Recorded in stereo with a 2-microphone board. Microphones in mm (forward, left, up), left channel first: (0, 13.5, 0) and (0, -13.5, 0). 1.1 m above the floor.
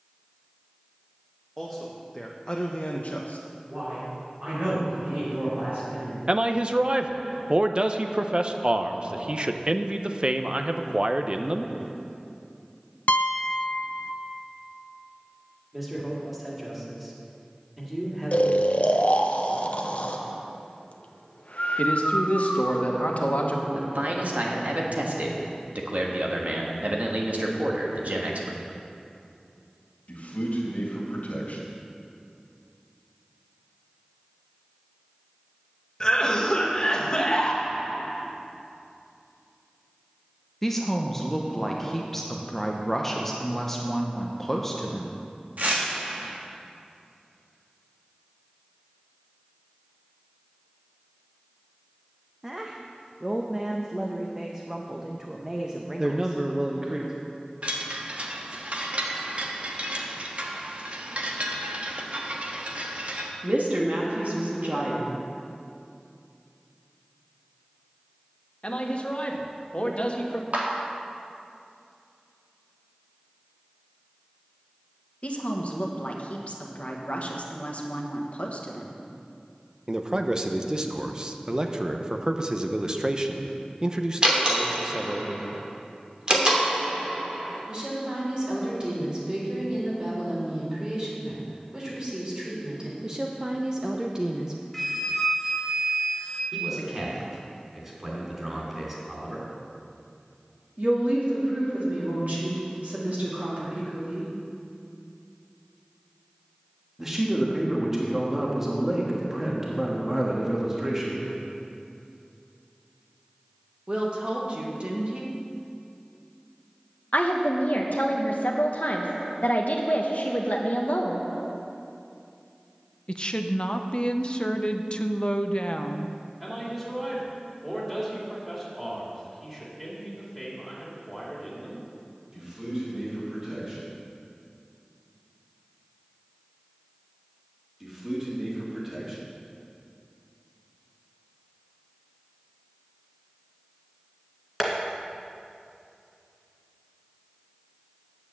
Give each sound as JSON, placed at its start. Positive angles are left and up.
{"t": 1.6, "sound": "a man speaking", "side_deg": -10, "distance_m": 1.2}
{"t": 3.7, "sound": "a man speaking", "side_deg": -60, "distance_m": 4.0}
{"t": 6.3, "sound": "a man speaking", "side_deg": -40, "distance_m": 0.6}
{"t": 13.1, "sound": "a piano", "side_deg": 70, "distance_m": 0.5}
{"t": 15.7, "sound": "a man speaking", "side_deg": -5, "distance_m": 2.0}
{"t": 18.3, "sound": "snoring", "side_deg": 55, "distance_m": 0.7}
{"t": 21.8, "sound": "a man speaking", "side_deg": 60, "distance_m": 1.2}
{"t": 23.7, "sound": "a man speaking", "side_deg": -65, "distance_m": 1.5}
{"t": 30.1, "sound": "a man speaking", "side_deg": 65, "distance_m": 2.0}
{"t": 36.0, "sound": "a cough", "side_deg": 30, "distance_m": 1.3}
{"t": 40.6, "sound": "a woman speaking", "side_deg": 10, "distance_m": 0.8}
{"t": 45.6, "sound": "tearing paper", "side_deg": -65, "distance_m": 2.0}
{"t": 52.4, "sound": "a woman speaking", "side_deg": -20, "distance_m": 0.7}
{"t": 56.0, "sound": "a man speaking", "side_deg": -25, "distance_m": 0.6}
{"t": 57.6, "sound": "a chime", "side_deg": -50, "distance_m": 0.9}
{"t": 63.4, "sound": "a woman speaking", "side_deg": -65, "distance_m": 2.0}
{"t": 68.6, "sound": "a man speaking", "side_deg": 45, "distance_m": 1.2}
{"t": 70.5, "sound": "a clap", "side_deg": -65, "distance_m": 2.0}
{"t": 75.2, "sound": "a woman speaking", "side_deg": 55, "distance_m": 1.3}
{"t": 79.9, "sound": "a man speaking", "side_deg": -25, "distance_m": 0.7}
{"t": 84.2, "sound": "a door slam", "side_deg": -35, "distance_m": 2.5}
{"t": 87.7, "sound": "a woman speaking", "side_deg": -35, "distance_m": 3.5}
{"t": 93.0, "sound": "a woman speaking", "side_deg": -25, "distance_m": 0.6}
{"t": 94.7, "sound": "a flute", "side_deg": 5, "distance_m": 1.0}
{"t": 96.5, "sound": "a man speaking", "side_deg": -15, "distance_m": 3.0}
{"t": 100.8, "sound": "a woman speaking", "side_deg": -65, "distance_m": 2.5}
{"t": 107.0, "sound": "a man speaking", "side_deg": -15, "distance_m": 1.4}
{"t": 113.9, "sound": "a woman speaking", "side_deg": -40, "distance_m": 1.4}
{"t": 117.1, "sound": "a woman speaking", "side_deg": 75, "distance_m": 0.8}
{"t": 123.1, "sound": "a woman speaking", "side_deg": 40, "distance_m": 0.6}
{"t": 126.4, "sound": "a man speaking", "side_deg": -5, "distance_m": 3.0}
{"t": 132.3, "sound": "a man speaking", "side_deg": -35, "distance_m": 4.0}
{"t": 137.8, "sound": "a man speaking", "side_deg": -15, "distance_m": 2.5}
{"t": 144.6, "sound": "tapping", "side_deg": -15, "distance_m": 1.9}